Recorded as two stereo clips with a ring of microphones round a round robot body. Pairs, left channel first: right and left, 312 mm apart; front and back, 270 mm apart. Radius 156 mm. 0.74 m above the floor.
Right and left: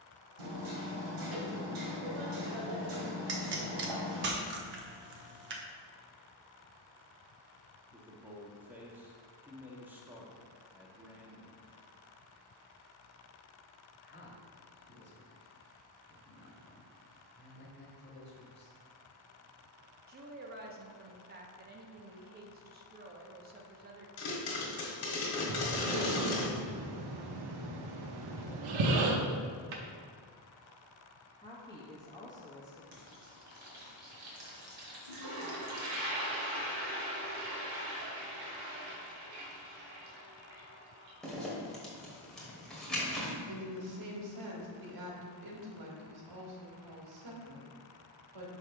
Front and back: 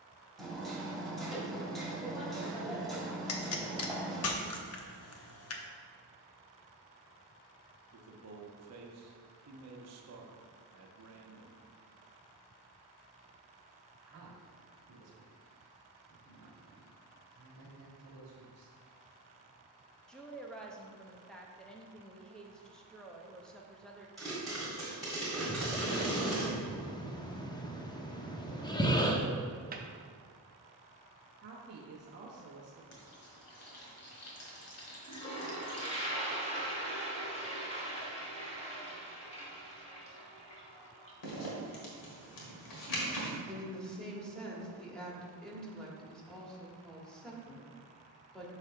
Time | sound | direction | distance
0.4 | hammering | 90° left | 1.7 m
3.3 | a pop | 35° left | 0.7 m
7.9 | a man speaking | 175° left | 0.9 m
14.0 | a man speaking | 145° right | 1.3 m
20.1 | a woman speaking | 85° left | 0.7 m
24.2 | a pop | 90° right | 1.5 m
25.5 | breathing | 75° left | 0.7 m
29.7 | a cupboard door | 120° left | 0.8 m
31.4 | a woman speaking | 160° right | 0.9 m
32.9 | frying | 35° left | 1.5 m
35.1 | a toilet flushing | 70° left | 1.4 m
41.2 | a zipper | straight ahead | 1.4 m
43.5 | a woman speaking | 85° left | 1.5 m